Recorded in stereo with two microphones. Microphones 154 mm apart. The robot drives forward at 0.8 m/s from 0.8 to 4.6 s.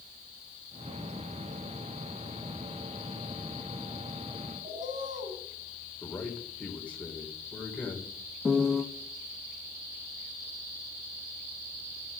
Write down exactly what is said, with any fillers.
Right, he would say, where again?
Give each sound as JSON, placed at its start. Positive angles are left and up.
{"t": 4.6, "sound": "a bird", "side_deg": -55, "distance_m": 4.5}
{"t": 6.0, "sound": "a man speaking", "side_deg": 10, "distance_m": 3.5}
{"t": 8.4, "sound": "a piano", "side_deg": 0, "distance_m": 1.8}